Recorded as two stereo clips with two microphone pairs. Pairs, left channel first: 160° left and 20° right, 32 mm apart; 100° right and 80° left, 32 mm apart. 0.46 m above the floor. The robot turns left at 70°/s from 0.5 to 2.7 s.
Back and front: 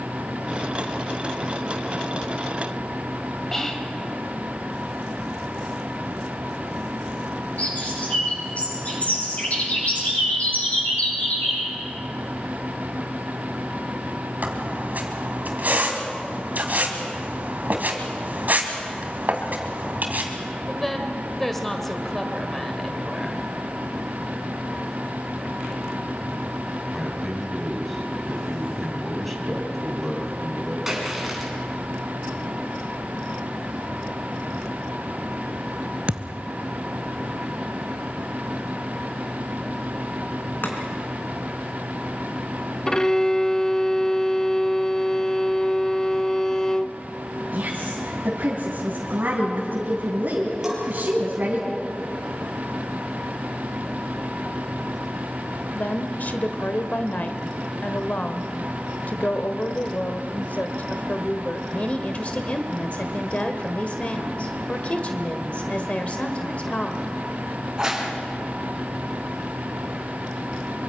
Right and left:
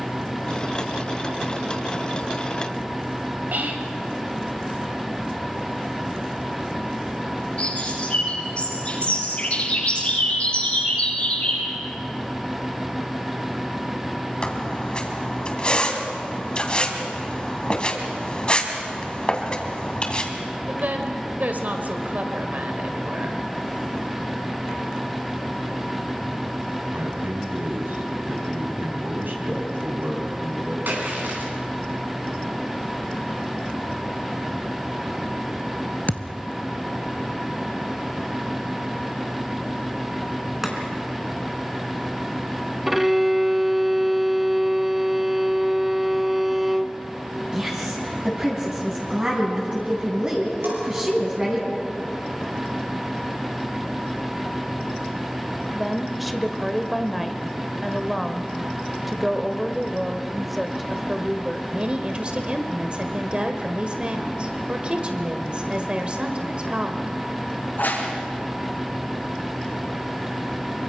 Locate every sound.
3.5 s whispering: 90° left, 3 m
7.6 s a bird: 160° right, 9 m
14.4 s a squeak: 45° right, 2.5 m
20.7 s a woman speaking: 80° left, 2 m
26.9 s a man speaking: 75° left, 3 m
30.9 s a splash: 65° left, 4.5 m
36.1 s a thud: 70° right, 0.9 m
40.6 s chopping: 155° left, 3.5 m
42.9 s a violin: 135° left, 0.6 m
47.5 s a woman speaking: 15° left, 3 m
50.6 s a bell: 60° left, 6.5 m
55.7 s a woman speaking: 160° left, 1.3 m
61.7 s a woman speaking: 125° left, 1.4 m
67.6 s a crack: 90° right, 4 m